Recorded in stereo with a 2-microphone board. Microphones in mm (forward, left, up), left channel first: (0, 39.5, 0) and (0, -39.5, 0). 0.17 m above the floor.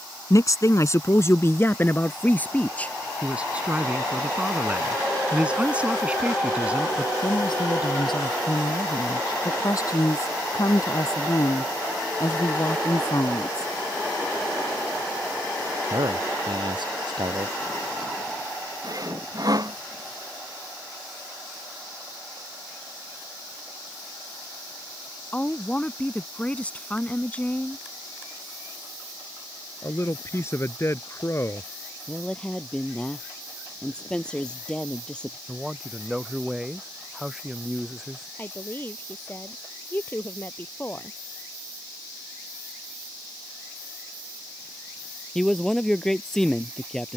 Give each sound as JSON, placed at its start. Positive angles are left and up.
{"t": 0.3, "sound": "a man speaking", "side_deg": 45}
{"t": 3.2, "sound": "a man speaking", "side_deg": -15}
{"t": 7.2, "sound": "a woman speaking", "side_deg": 75}
{"t": 9.4, "sound": "a woman speaking", "side_deg": 50}
{"t": 15.9, "sound": "a man speaking", "side_deg": -70}
{"t": 18.8, "sound": "sawing", "side_deg": -55}
{"t": 25.3, "sound": "a woman speaking", "side_deg": 20}
{"t": 29.8, "sound": "a man speaking", "side_deg": 35}
{"t": 32.1, "sound": "a woman speaking", "side_deg": 10}
{"t": 35.5, "sound": "a man speaking", "side_deg": -5}
{"t": 38.4, "sound": "a woman speaking", "side_deg": 25}
{"t": 45.4, "sound": "a man speaking", "side_deg": 5}